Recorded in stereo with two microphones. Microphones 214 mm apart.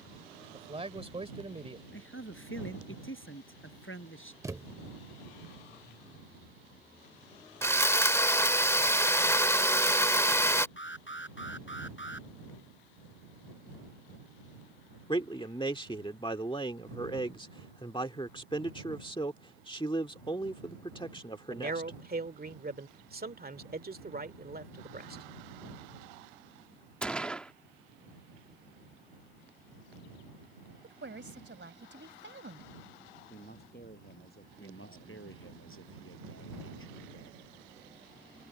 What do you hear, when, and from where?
0.5 s a man speaking: 30° right (ahead or behind)
1.9 s a man speaking: 70° left (ahead or behind)
4.4 s a thud: 15° right (ahead or behind)
7.6 s sawing: 15° left (ahead or behind)
10.8 s an alarm: 65° left (ahead or behind)
15.1 s a man speaking: 25° left (ahead or behind)
21.5 s a man speaking: 45° right (ahead or behind)
27.0 s a gunshot: 5° left (ahead or behind)
30.8 s a woman speaking: 60° right (ahead or behind)
33.3 s a man speaking: 45° left (ahead or behind)
34.6 s a man speaking: 75° left (ahead or behind)